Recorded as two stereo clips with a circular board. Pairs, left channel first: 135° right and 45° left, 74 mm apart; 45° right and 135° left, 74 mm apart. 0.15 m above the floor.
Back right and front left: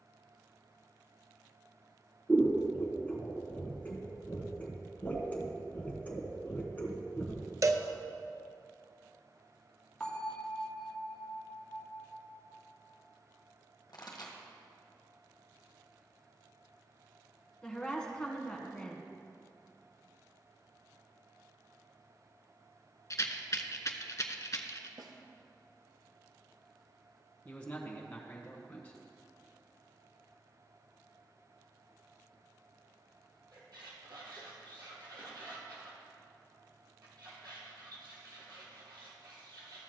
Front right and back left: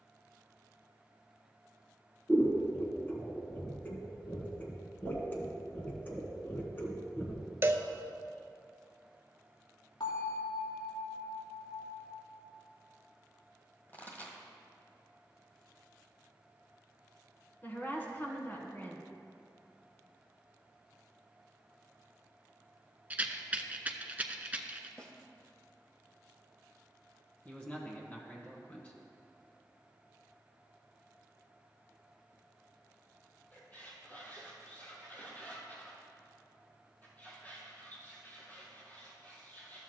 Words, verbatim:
The harassed commandant grinned. He was nothing if not grandiloquent.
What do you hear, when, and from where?
2.3 s scissors: 85° right, 1.4 m
7.6 s a cowbell: 80° left, 0.5 m
10.0 s a bell: 55° right, 3 m
13.9 s a pop: 110° right, 1.6 m
17.6 s a woman speaking: 70° right, 1.3 m
23.1 s a rattle: 165° right, 0.6 m
25.0 s a snare drum: 30° left, 0.9 m
27.4 s a man speaking: 90° right, 1.2 m
33.5 s a squeak: 20° left, 2 m